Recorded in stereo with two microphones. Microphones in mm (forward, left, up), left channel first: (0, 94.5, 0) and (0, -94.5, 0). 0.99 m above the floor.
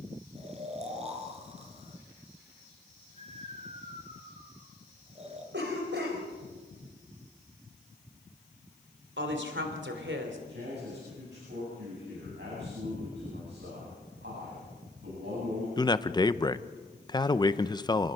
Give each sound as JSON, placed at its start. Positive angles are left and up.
{"t": 0.4, "sound": "snoring", "side_deg": -30, "distance_m": 3.5}
{"t": 5.5, "sound": "a cough", "side_deg": -65, "distance_m": 4.5}
{"t": 9.2, "sound": "a woman speaking", "side_deg": -75, "distance_m": 3.5}
{"t": 10.5, "sound": "a man speaking", "side_deg": -65, "distance_m": 8.5}
{"t": 15.8, "sound": "a man speaking", "side_deg": 20, "distance_m": 0.7}